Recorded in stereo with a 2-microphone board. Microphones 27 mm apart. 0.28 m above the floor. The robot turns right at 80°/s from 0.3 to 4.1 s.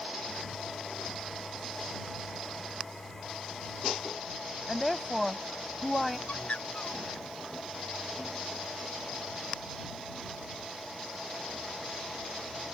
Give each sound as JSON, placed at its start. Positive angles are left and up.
{"t": 4.7, "sound": "a woman speaking", "side_deg": 5}
{"t": 6.3, "sound": "a bird", "side_deg": 65}